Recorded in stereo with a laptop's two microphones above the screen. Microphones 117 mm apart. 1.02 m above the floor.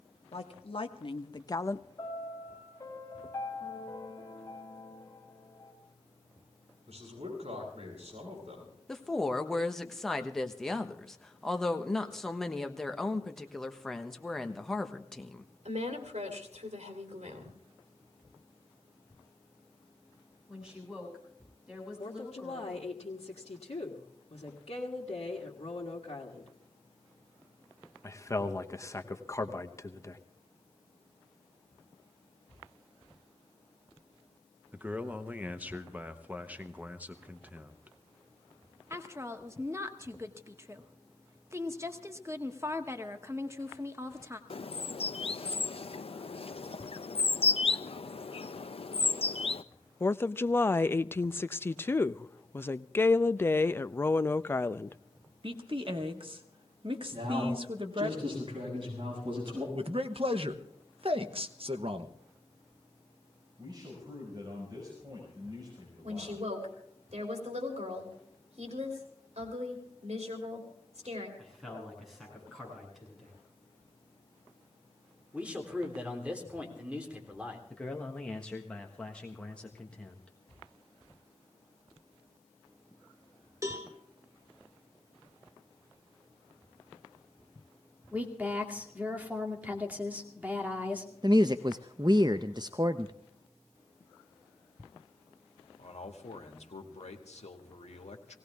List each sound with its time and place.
0.3 s a woman speaking: 60° left (ahead or behind), 1.7 m; by 1.9 s 15° left (ahead or behind), 0.6 m
2.0 s a piano: 30° left (ahead or behind), 5.5 m
6.9 s a man speaking: 60° right (ahead or behind), 8.5 m
8.9 s a woman speaking: 5° left (ahead or behind), 1.2 m
15.7 s a woman speaking: 85° right, 2.5 m
20.5 s a woman speaking: 10° right (ahead or behind), 7.5 m
22.0 s a woman speaking: 70° left (ahead or behind), 1.6 m
28.0 s a man speaking: 25° left (ahead or behind), 0.9 m
34.7 s a man speaking: 15° right (ahead or behind), 0.8 m
38.9 s a woman speaking: 25° right (ahead or behind), 1.0 m
44.5 s a bird: 60° left (ahead or behind), 0.5 m
50.0 s a woman speaking: 20° left (ahead or behind), 0.6 m
55.4 s a woman speaking: 50° right (ahead or behind), 1.2 m
57.1 s a man speaking: 50° right (ahead or behind), 7.5 m
59.8 s a man speaking: 55° right (ahead or behind), 1.0 m
63.6 s a man speaking: 35° right (ahead or behind), 5 m
66.0 s a woman speaking: 75° right (ahead or behind), 3.5 m
71.4 s a man speaking: centre (ahead or behind), 8.5 m
75.3 s a man speaking: 10° right (ahead or behind), 3.5 m
77.7 s a man speaking: 10° left (ahead or behind), 1.4 m
83.6 s a cowbell: 30° right (ahead or behind), 3 m
88.1 s a woman speaking: 15° right (ahead or behind), 2.5 m
91.2 s a woman speaking: 40° right (ahead or behind), 0.5 m
95.8 s a man speaking: 80° left, 1.8 m